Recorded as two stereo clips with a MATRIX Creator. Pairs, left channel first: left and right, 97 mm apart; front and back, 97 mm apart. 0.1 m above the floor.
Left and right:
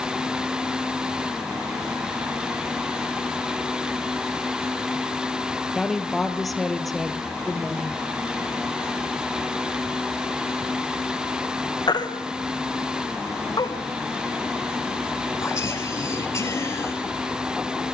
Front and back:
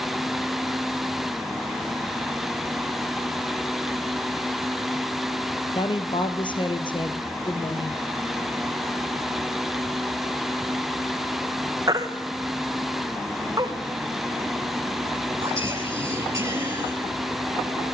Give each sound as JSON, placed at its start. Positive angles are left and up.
{"t": 5.8, "sound": "a woman speaking", "azimuth_deg": 0, "distance_m": 2.0}
{"t": 11.9, "sound": "a baby crying", "azimuth_deg": 130, "distance_m": 2.5}
{"t": 15.4, "sound": "whispering", "azimuth_deg": 135, "distance_m": 1.6}